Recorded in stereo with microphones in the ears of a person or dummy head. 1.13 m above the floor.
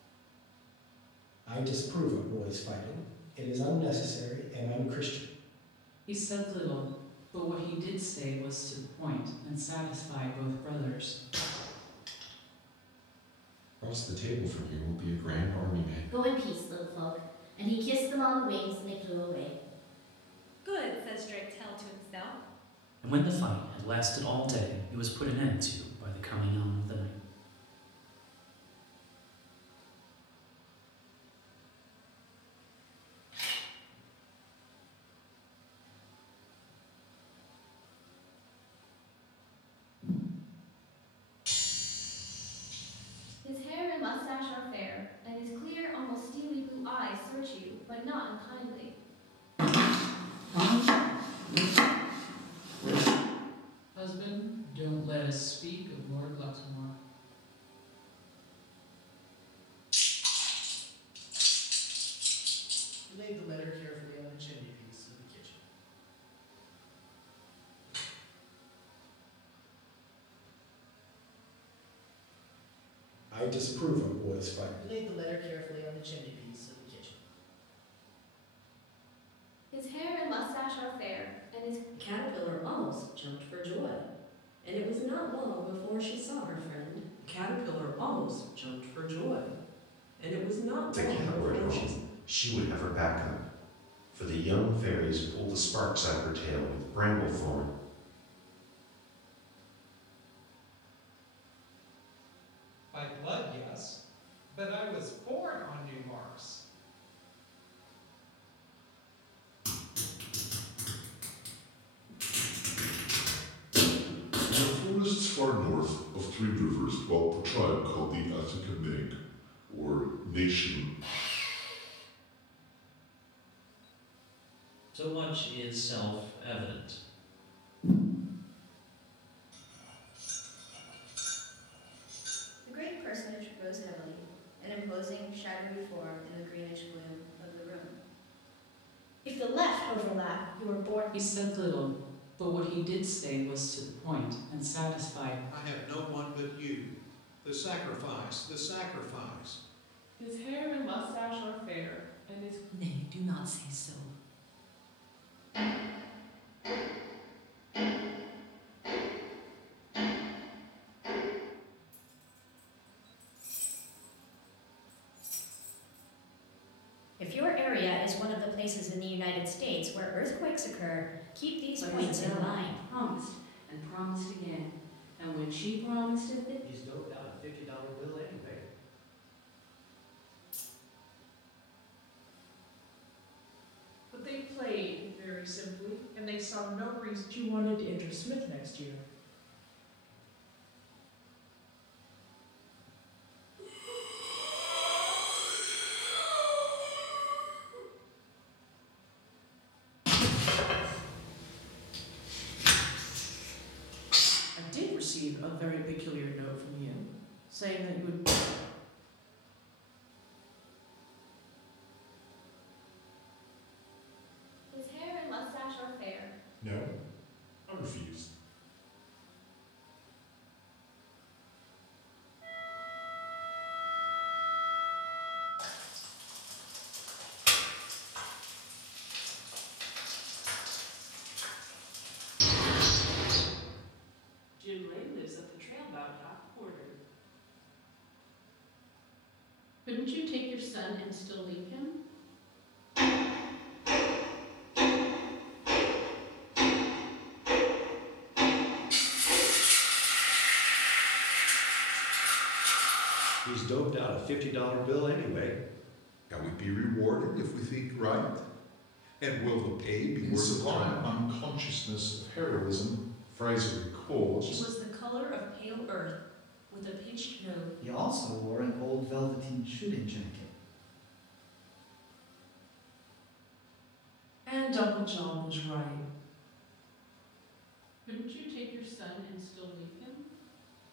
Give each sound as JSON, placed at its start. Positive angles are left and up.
{"t": 1.5, "sound": "a man speaking", "side_deg": -35, "distance_m": 1.3}
{"t": 6.1, "sound": "a woman speaking", "side_deg": -5, "distance_m": 1.0}
{"t": 11.3, "sound": "a gunshot", "side_deg": 0, "distance_m": 0.7}
{"t": 13.8, "sound": "a man speaking", "side_deg": -55, "distance_m": 1.0}
{"t": 16.1, "sound": "a woman speaking", "side_deg": -40, "distance_m": 1.0}
{"t": 20.6, "sound": "a woman speaking", "side_deg": 5, "distance_m": 0.6}
{"t": 23.0, "sound": "a man speaking", "side_deg": -70, "distance_m": 0.6}
{"t": 33.3, "sound": "a camera shutter", "side_deg": -15, "distance_m": 1.4}
{"t": 40.0, "sound": "a thud", "side_deg": 0, "distance_m": 0.8}
{"t": 41.5, "sound": "a chime", "side_deg": 25, "distance_m": 1.0}
{"t": 43.4, "sound": "a woman speaking", "side_deg": -20, "distance_m": 1.3}
{"t": 49.6, "sound": "chopping", "side_deg": -30, "distance_m": 0.5}
{"t": 54.0, "sound": "a woman speaking", "side_deg": 50, "distance_m": 0.8}
{"t": 59.9, "sound": "chewing", "side_deg": 15, "distance_m": 1.1}
{"t": 63.1, "sound": "a man speaking", "side_deg": -60, "distance_m": 1.1}
{"t": 67.9, "sound": "dripping", "side_deg": -20, "distance_m": 1.3}
{"t": 73.3, "sound": "a man speaking", "side_deg": -50, "distance_m": 0.7}
{"t": 74.8, "sound": "a man speaking", "side_deg": -35, "distance_m": 1.0}
{"t": 79.7, "sound": "a woman speaking", "side_deg": 65, "distance_m": 0.7}
{"t": 81.9, "sound": "a woman speaking", "side_deg": -35, "distance_m": 1.2}
{"t": 87.2, "sound": "a woman speaking", "side_deg": -70, "distance_m": 1.0}
{"t": 90.9, "sound": "a man speaking", "side_deg": -50, "distance_m": 1.3}
{"t": 102.9, "sound": "a woman speaking", "side_deg": -50, "distance_m": 1.3}
{"t": 109.7, "sound": "tearing paper", "side_deg": -5, "distance_m": 1.1}
{"t": 114.5, "sound": "a man speaking", "side_deg": -30, "distance_m": 0.8}
{"t": 121.0, "sound": "sawing", "side_deg": 35, "distance_m": 0.8}
{"t": 124.9, "sound": "a man speaking", "side_deg": 35, "distance_m": 0.6}
{"t": 127.8, "sound": "a thud", "side_deg": 15, "distance_m": 0.5}
{"t": 129.5, "sound": "cutlery clinking", "side_deg": -40, "distance_m": 1.2}
{"t": 132.7, "sound": "a woman speaking", "side_deg": -75, "distance_m": 0.7}
{"t": 139.2, "sound": "a woman speaking", "side_deg": 60, "distance_m": 0.7}
{"t": 141.1, "sound": "a woman speaking", "side_deg": -60, "distance_m": 0.9}
{"t": 145.5, "sound": "a man speaking", "side_deg": 85, "distance_m": 0.7}
{"t": 150.2, "sound": "a woman speaking", "side_deg": -35, "distance_m": 1.0}
{"t": 152.7, "sound": "a woman speaking", "side_deg": -55, "distance_m": 0.6}
{"t": 155.5, "sound": "ticking", "side_deg": 15, "distance_m": 0.5}
{"t": 161.9, "sound": "keys jangling", "side_deg": -40, "distance_m": 1.3}
{"t": 167.2, "sound": "a woman speaking", "side_deg": 65, "distance_m": 0.6}
{"t": 171.8, "sound": "a woman speaking", "side_deg": -10, "distance_m": 1.0}
{"t": 176.6, "sound": "a man speaking", "side_deg": 5, "distance_m": 1.1}
{"t": 180.5, "sound": "a dropped coin", "side_deg": 0, "distance_m": 1.4}
{"t": 184.1, "sound": "a woman speaking", "side_deg": -5, "distance_m": 0.9}
{"t": 187.3, "sound": "a woman speaking", "side_deg": -20, "distance_m": 0.9}
{"t": 193.6, "sound": "breathing", "side_deg": -50, "distance_m": 1.5}
{"t": 200.1, "sound": "writing", "side_deg": 30, "distance_m": 0.5}
{"t": 204.6, "sound": "a woman speaking", "side_deg": -50, "distance_m": 0.5}
{"t": 208.3, "sound": "a gunshot", "side_deg": -45, "distance_m": 0.7}
{"t": 214.7, "sound": "a woman speaking", "side_deg": -30, "distance_m": 0.6}
{"t": 216.6, "sound": "a man speaking", "side_deg": -45, "distance_m": 1.2}
{"t": 222.4, "sound": "a flute", "side_deg": -35, "distance_m": 0.5}
{"t": 225.6, "sound": "frying", "side_deg": -40, "distance_m": 1.5}
{"t": 232.4, "sound": "a bird", "side_deg": -45, "distance_m": 0.7}
{"t": 234.6, "sound": "a woman speaking", "side_deg": -55, "distance_m": 1.2}
{"t": 239.9, "sound": "a woman speaking", "side_deg": -45, "distance_m": 0.9}
{"t": 242.9, "sound": "ticking", "side_deg": -15, "distance_m": 1.3}
{"t": 248.9, "sound": "frying", "side_deg": -10, "distance_m": 1.0}
{"t": 253.4, "sound": "a man speaking", "side_deg": 35, "distance_m": 0.5}
{"t": 256.3, "sound": "a man speaking", "side_deg": 60, "distance_m": 0.6}
{"t": 260.2, "sound": "a man speaking", "side_deg": -25, "distance_m": 1.0}
{"t": 264.4, "sound": "a woman speaking", "side_deg": -85, "distance_m": 0.7}
{"t": 267.8, "sound": "a man speaking", "side_deg": 10, "distance_m": 1.0}
{"t": 274.5, "sound": "a woman speaking", "side_deg": 0, "distance_m": 1.3}
{"t": 278.1, "sound": "a woman speaking", "side_deg": -50, "distance_m": 1.5}